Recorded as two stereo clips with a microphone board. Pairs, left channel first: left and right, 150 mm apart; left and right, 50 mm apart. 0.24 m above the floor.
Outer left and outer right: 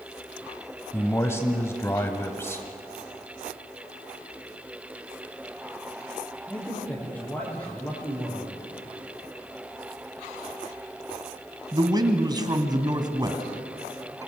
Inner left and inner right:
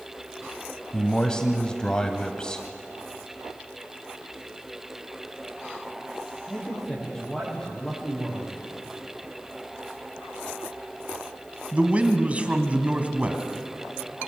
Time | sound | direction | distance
0.9 | a man speaking | 20° left (ahead or behind) | 1.1 m
6.5 | a man speaking | 10° left (ahead or behind) | 6.5 m
11.7 | a man speaking | 30° right (ahead or behind) | 1.8 m